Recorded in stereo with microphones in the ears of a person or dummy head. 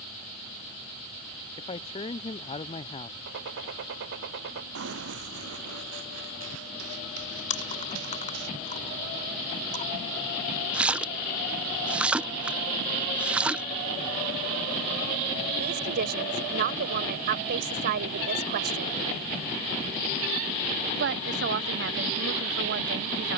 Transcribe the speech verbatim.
If I turn him out of my house... These conditions knock a woman out-face society with this question. But, as so often happens, looking for one thing, he's out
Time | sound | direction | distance
1.6 | a man speaking | 25° left (ahead or behind) | ?
3.3 | a gunshot | 70° right (ahead or behind) | ?
4.8 | running footsteps | 75° right (ahead or behind) | ?
7.5 | chewing | 40° left (ahead or behind) | ?
10.7 | a splash | 5° right (ahead or behind) | ?
15.6 | a woman speaking | 60° right (ahead or behind) | ?
21.0 | a woman speaking | 55° right (ahead or behind) | ?